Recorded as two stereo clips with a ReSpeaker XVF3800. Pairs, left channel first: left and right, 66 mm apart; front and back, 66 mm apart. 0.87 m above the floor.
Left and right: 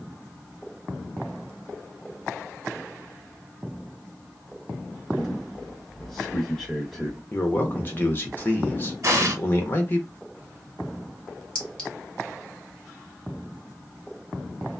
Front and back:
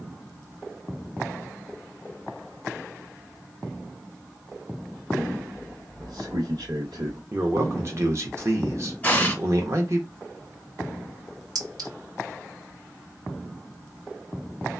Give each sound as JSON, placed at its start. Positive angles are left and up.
{"t": 5.2, "sound": "a squeak", "azimuth_deg": 175, "distance_m": 1.8}
{"t": 7.3, "sound": "a man speaking", "azimuth_deg": 140, "distance_m": 0.9}
{"t": 9.0, "sound": "an explosion", "azimuth_deg": -65, "distance_m": 0.9}
{"t": 11.6, "sound": "a clink", "azimuth_deg": 160, "distance_m": 1.5}